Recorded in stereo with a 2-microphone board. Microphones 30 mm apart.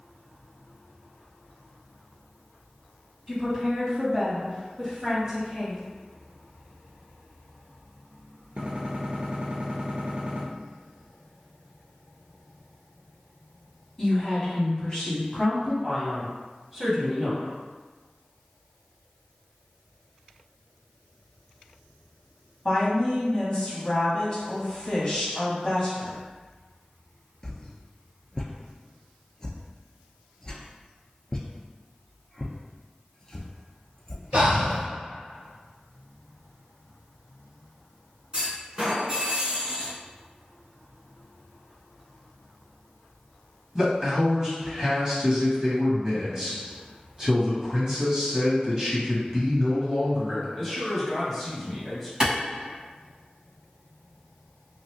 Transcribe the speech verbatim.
She prepared for bed with frantic haste. You had him pursued promptly? Aye, aye. Certainly not. Finely minced rabbit or fish are better. The hours passed as if they were minutes, till the princess said that she could be no longer. As sure as God sees me, it's...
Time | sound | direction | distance
3.3 | a woman speaking | 25° right (ahead or behind) | 2.0 m
8.6 | a gunshot | 45° right (ahead or behind) | 1.0 m
14.0 | a woman speaking | 20° left (ahead or behind) | 1.5 m
15.8 | a man speaking | 15° right (ahead or behind) | 1.0 m
22.6 | a woman speaking | 30° left (ahead or behind) | 1.2 m
27.4 | a whoosh | 20° left (ahead or behind) | 0.6 m
34.3 | breathing | 40° right (ahead or behind) | 1.4 m
38.3 | a clunk | 30° right (ahead or behind) | 1.7 m
43.8 | a man speaking | 20° right (ahead or behind) | 1.2 m
50.6 | a man speaking | 5° left (ahead or behind) | 1.0 m
52.2 | a clap | 25° right (ahead or behind) | 1.6 m